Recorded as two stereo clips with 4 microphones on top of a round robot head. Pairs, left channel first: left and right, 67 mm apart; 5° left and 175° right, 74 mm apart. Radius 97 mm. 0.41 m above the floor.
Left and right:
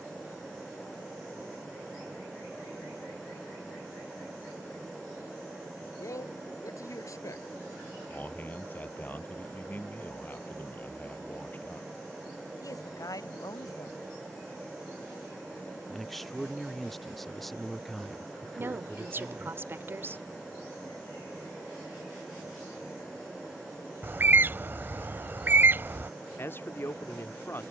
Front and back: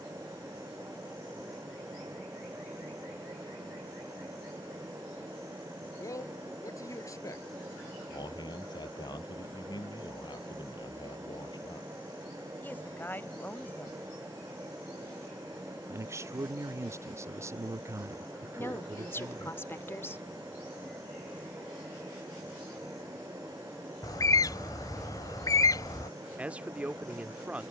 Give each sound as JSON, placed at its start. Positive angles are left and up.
{"t": 6.0, "sound": "a man speaking", "azimuth_deg": 50}
{"t": 8.1, "sound": "a man speaking", "azimuth_deg": 25}
{"t": 12.6, "sound": "a woman speaking", "azimuth_deg": 65}
{"t": 15.9, "sound": "a man speaking", "azimuth_deg": 175}
{"t": 18.6, "sound": "a woman speaking", "azimuth_deg": -45}
{"t": 24.0, "sound": "a bird", "azimuth_deg": -30}
{"t": 26.4, "sound": "a man speaking", "azimuth_deg": 120}